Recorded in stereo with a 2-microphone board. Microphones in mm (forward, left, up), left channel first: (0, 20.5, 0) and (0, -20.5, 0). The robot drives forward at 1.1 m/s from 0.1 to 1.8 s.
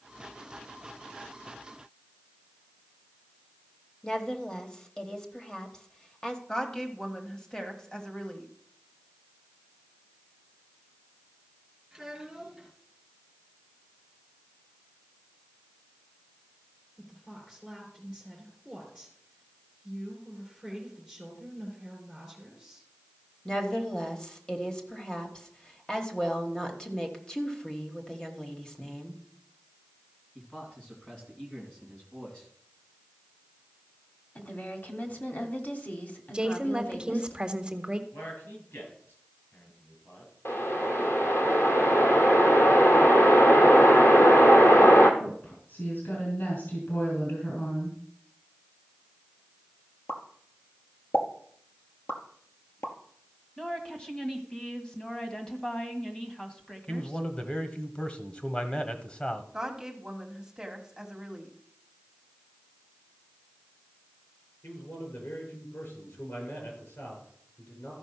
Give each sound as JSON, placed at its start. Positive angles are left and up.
{"t": 4.0, "sound": "a woman speaking", "side_deg": 20, "distance_m": 1.1}
{"t": 6.5, "sound": "a woman speaking", "side_deg": 15, "distance_m": 1.4}
{"t": 11.9, "sound": "a child speaking", "side_deg": -10, "distance_m": 2.5}
{"t": 17.0, "sound": "a woman speaking", "side_deg": 10, "distance_m": 3.5}
{"t": 23.4, "sound": "a woman speaking", "side_deg": 20, "distance_m": 1.4}
{"t": 30.4, "sound": "a man speaking", "side_deg": 20, "distance_m": 2.5}
{"t": 34.4, "sound": "a woman speaking", "side_deg": 45, "distance_m": 1.8}
{"t": 36.3, "sound": "a woman speaking", "side_deg": -20, "distance_m": 0.9}
{"t": 38.1, "sound": "a man speaking", "side_deg": 70, "distance_m": 5.5}
{"t": 40.5, "sound": "a whoosh", "side_deg": 80, "distance_m": 1.4}
{"t": 45.2, "sound": "a woman speaking", "side_deg": 60, "distance_m": 3.0}
{"t": 50.1, "sound": "a pop", "side_deg": 75, "distance_m": 1.3}
{"t": 53.6, "sound": "a woman speaking", "side_deg": 20, "distance_m": 1.5}
{"t": 56.9, "sound": "a man speaking", "side_deg": 25, "distance_m": 1.1}
{"t": 59.5, "sound": "a woman speaking", "side_deg": -10, "distance_m": 1.6}
{"t": 64.6, "sound": "a man speaking", "side_deg": 75, "distance_m": 4.5}